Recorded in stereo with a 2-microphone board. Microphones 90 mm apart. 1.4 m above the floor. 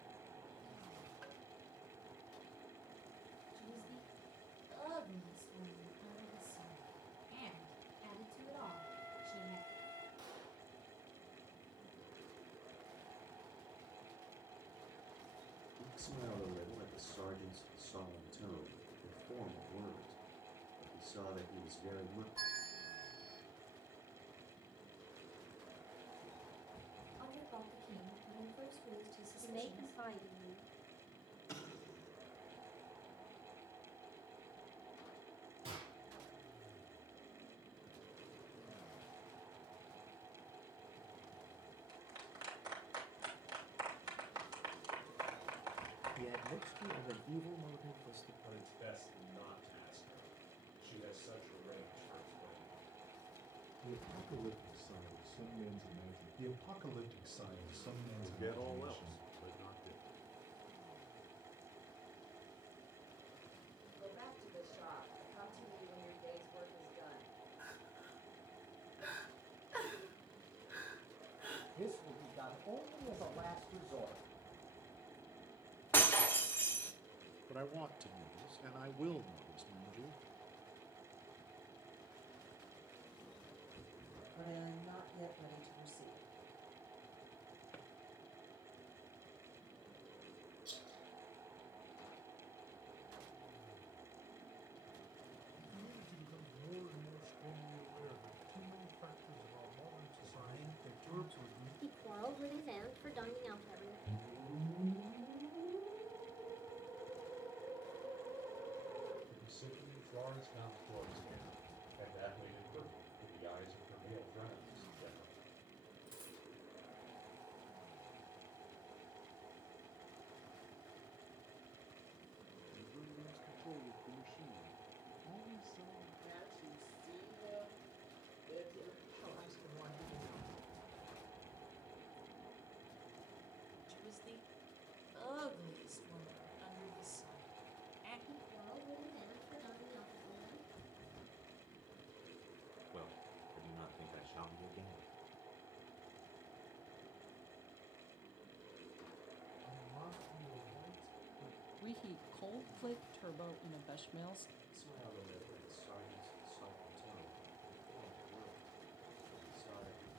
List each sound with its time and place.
1.2 s tapping: 10° right (ahead or behind), 4.5 m
3.5 s a woman speaking: 65° right (ahead or behind), 5.5 m
8.6 s a flute: 50° right (ahead or behind), 5.5 m
10.2 s a gunshot: 50° right (ahead or behind), 1.2 m
15.8 s a man speaking: 55° right (ahead or behind), 3.5 m
22.4 s a bell: 40° right (ahead or behind), 2 m
27.2 s a woman speaking: 50° right (ahead or behind), 4 m
29.4 s a woman speaking: 25° left (ahead or behind), 1.5 m
31.5 s an explosion: 35° left (ahead or behind), 1.1 m
35.6 s a gunshot: 85° right, 4.5 m
41.9 s a clap: 50° right (ahead or behind), 3 m
46.2 s a man speaking: 30° right (ahead or behind), 1.0 m
48.4 s a man speaking: 60° right (ahead or behind), 5.5 m
53.8 s a man speaking: 80° right, 8 m
56.4 s a man speaking: 65° right (ahead or behind), 2.5 m
58.2 s a man speaking: 50° left (ahead or behind), 0.7 m
64.0 s a woman speaking: 45° right (ahead or behind), 5.5 m
67.6 s crying: 15° right (ahead or behind), 3 m
71.8 s a man speaking: 35° right (ahead or behind), 1.8 m
75.9 s breaking glass: 25° left (ahead or behind), 1.0 m
77.5 s a man speaking: 10° right (ahead or behind), 0.7 m
84.3 s a woman speaking: 85° right, 6 m
87.7 s a drawer: 25° left (ahead or behind), 1.0 m
90.7 s a rattle: 60° right (ahead or behind), 3 m
95.6 s a man speaking: 55° right (ahead or behind), 1.5 m
100.2 s a man speaking: 65° right (ahead or behind), 1.6 m
101.8 s a woman speaking: centre (ahead or behind), 1.4 m
104.1 s a whoosh: 30° right (ahead or behind), 4.5 m
109.3 s a man speaking: 65° right (ahead or behind), 6.5 m
116.1 s a dropped coin: 65° right (ahead or behind), 2.5 m
122.7 s a man speaking: 10° right (ahead or behind), 0.9 m
126.2 s a woman speaking: 70° right (ahead or behind), 7 m
129.0 s a woman speaking: 45° right (ahead or behind), 3 m
133.9 s a woman speaking: 5° right (ahead or behind), 1.3 m
138.3 s a woman speaking: 65° right (ahead or behind), 7 m
142.9 s a man speaking: 85° right, 1.5 m
149.6 s a man speaking: 70° right (ahead or behind), 7 m
151.8 s a woman speaking: 65° left (ahead or behind), 0.6 m
154.6 s a man speaking: 60° right (ahead or behind), 4 m